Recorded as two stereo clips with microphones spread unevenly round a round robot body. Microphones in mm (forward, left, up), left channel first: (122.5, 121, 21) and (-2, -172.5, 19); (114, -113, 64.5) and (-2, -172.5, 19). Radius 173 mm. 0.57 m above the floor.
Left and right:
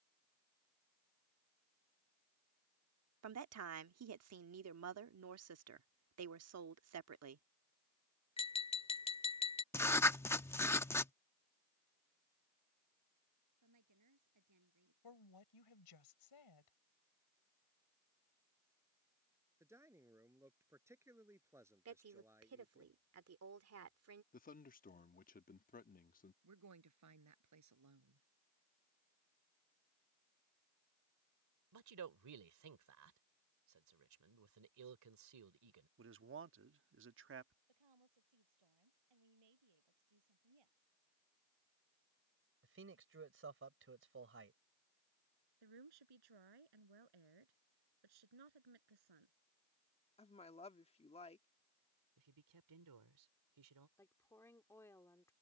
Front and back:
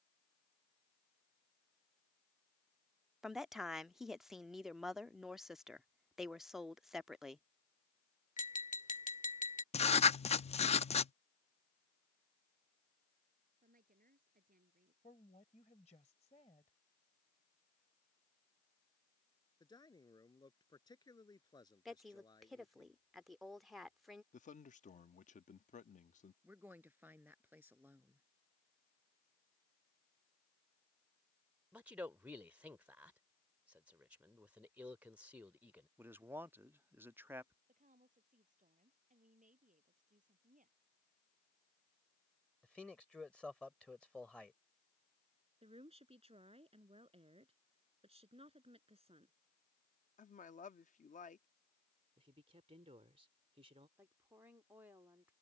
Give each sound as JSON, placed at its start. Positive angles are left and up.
{"t": 3.2, "sound": "a woman speaking", "azimuth_deg": -80}
{"t": 8.4, "sound": "tapping", "azimuth_deg": -5}
{"t": 9.7, "sound": "writing", "azimuth_deg": -10}
{"t": 13.6, "sound": "a woman speaking", "azimuth_deg": -160}
{"t": 15.0, "sound": "a woman speaking", "azimuth_deg": 95}
{"t": 19.6, "sound": "a man speaking", "azimuth_deg": -30}
{"t": 21.9, "sound": "a woman speaking", "azimuth_deg": -75}
{"t": 24.3, "sound": "a man speaking", "azimuth_deg": 20}
{"t": 26.4, "sound": "a woman speaking", "azimuth_deg": -75}
{"t": 31.7, "sound": "a man speaking", "azimuth_deg": -80}
{"t": 36.0, "sound": "a man speaking", "azimuth_deg": -125}
{"t": 37.7, "sound": "a woman speaking", "azimuth_deg": -135}
{"t": 42.6, "sound": "a man speaking", "azimuth_deg": -65}
{"t": 45.6, "sound": "a woman speaking", "azimuth_deg": -110}
{"t": 50.2, "sound": "a woman speaking", "azimuth_deg": 0}
{"t": 52.2, "sound": "a man speaking", "azimuth_deg": -125}
{"t": 54.0, "sound": "a woman speaking", "azimuth_deg": 150}